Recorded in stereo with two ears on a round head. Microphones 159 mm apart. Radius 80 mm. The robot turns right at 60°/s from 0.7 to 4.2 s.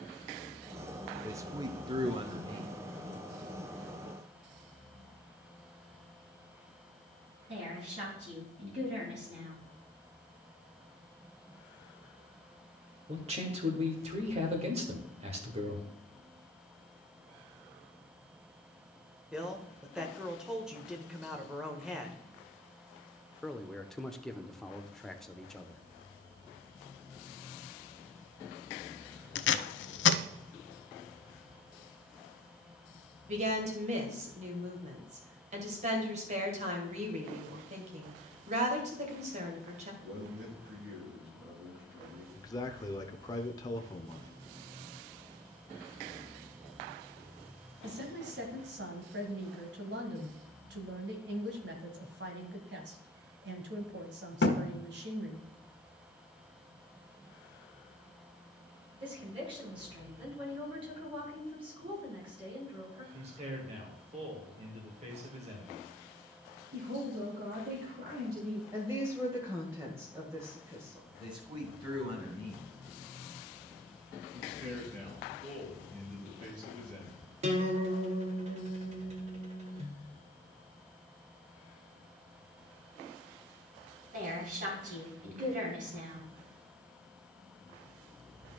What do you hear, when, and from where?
1.2 s a man speaking: 15° right (ahead or behind), 0.8 m; by 2.8 s 25° right (ahead or behind), 0.8 m
7.5 s a woman speaking: 45° right (ahead or behind), 5.5 m
13.1 s a man speaking: 40° right (ahead or behind), 1.7 m
19.3 s a man speaking: 5° right (ahead or behind), 1.4 m
23.4 s a man speaking: 5° left (ahead or behind), 0.8 m
29.4 s tape being pulled: 75° left (ahead or behind), 0.6 m
33.3 s a woman speaking: 45° right (ahead or behind), 2 m
40.0 s a man speaking: 45° right (ahead or behind), 5.5 m
42.3 s a man speaking: 20° left (ahead or behind), 0.8 m
47.8 s a woman speaking: 70° right (ahead or behind), 2 m
54.4 s a thud: 75° left (ahead or behind), 1.5 m
59.0 s a woman speaking: 35° right (ahead or behind), 5 m
63.1 s a man speaking: 40° right (ahead or behind), 1.9 m
66.7 s a woman speaking: 60° right (ahead or behind), 2.5 m
68.7 s a woman speaking: 15° right (ahead or behind), 1.5 m
71.2 s a man speaking: 25° right (ahead or behind), 3 m
74.3 s a man speaking: 50° right (ahead or behind), 5.5 m
77.4 s a guitar: 40° right (ahead or behind), 1.5 m
84.1 s a woman speaking: 50° right (ahead or behind), 3 m